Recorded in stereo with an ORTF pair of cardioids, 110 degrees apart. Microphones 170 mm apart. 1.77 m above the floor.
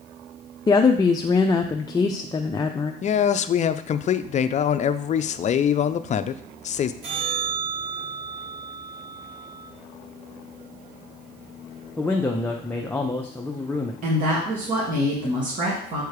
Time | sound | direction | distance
0.7 | a woman speaking | 20° left | 0.5 m
3.0 | a man speaking | 40° left | 0.5 m
7.0 | a bell | 70° right | 3.5 m
12.0 | a man speaking | 10° left | 0.8 m
14.0 | a woman speaking | 50° right | 2.5 m